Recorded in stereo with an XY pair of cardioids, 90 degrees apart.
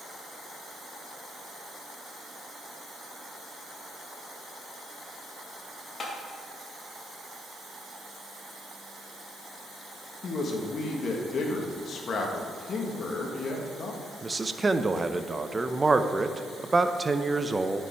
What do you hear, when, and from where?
6.0 s tapping: 45° left, 1.7 m
10.2 s a man speaking: 55° left, 1.4 m
14.2 s a man speaking: 25° right, 0.6 m